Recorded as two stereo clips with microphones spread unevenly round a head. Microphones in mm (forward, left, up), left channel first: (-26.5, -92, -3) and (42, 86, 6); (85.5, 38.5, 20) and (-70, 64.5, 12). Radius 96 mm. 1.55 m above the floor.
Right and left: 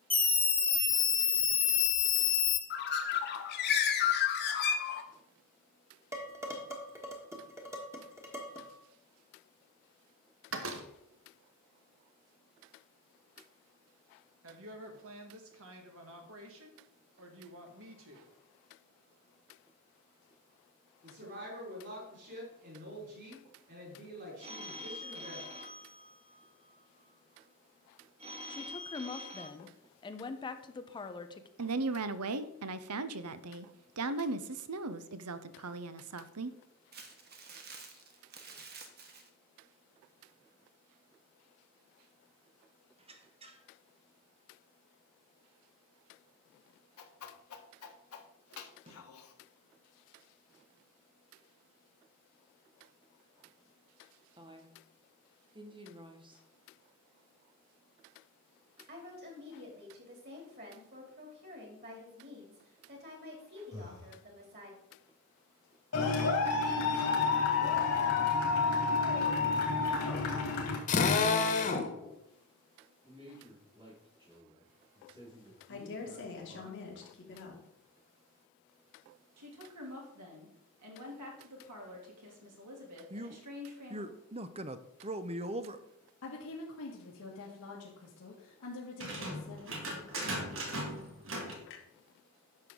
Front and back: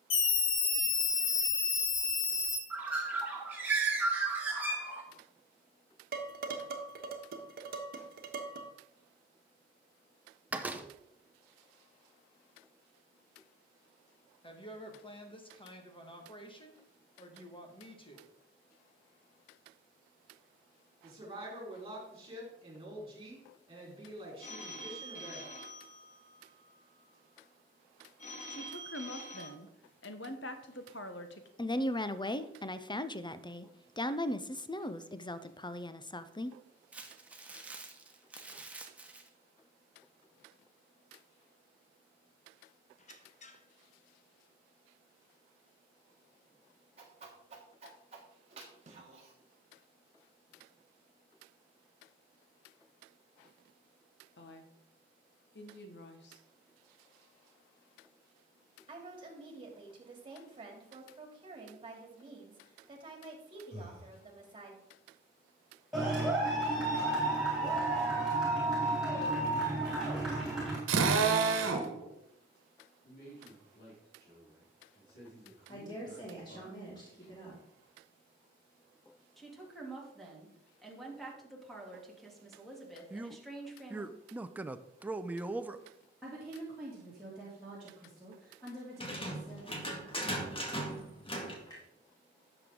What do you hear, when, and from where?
0.1 s a scream: 30° right, 1.9 m; by 2.6 s 70° right, 1.1 m
2.7 s a bird: 110° right, 1.0 m
6.1 s dishes clattering: 145° left, 1.3 m
10.5 s a door slam: 90° left, 1.0 m
14.4 s a woman speaking: 50° left, 1.8 m
21.0 s a woman speaking: 105° left, 4.5 m
24.4 s a phone ringing: 20° left, 1.3 m
28.5 s a woman speaking: 40° right, 0.8 m
31.6 s a woman speaking: 55° left, 0.6 m
36.9 s crumpling: 90° left, 1.2 m
43.0 s a squeak: 20° left, 1.0 m
47.0 s a whoosh: 125° right, 1.2 m
48.9 s a snare drum: 125° left, 2.5 m
54.4 s a woman speaking: straight ahead, 1.4 m
58.9 s a woman speaking: 110° left, 3 m
63.7 s breathing: straight ahead, 2.5 m
65.9 s a clap: 100° right, 3.5 m
70.9 s a drill: 165° right, 1.2 m
73.0 s a man speaking: 5° left, 4 m
75.7 s a woman speaking: 80° right, 3 m
79.4 s a woman speaking: 80° left, 3 m
83.1 s a man speaking: 90° left, 0.5 m
86.2 s a woman speaking: 100° right, 1.9 m
89.0 s a rattle: 45° left, 2 m
91.7 s a clunk: 80° right, 1.6 m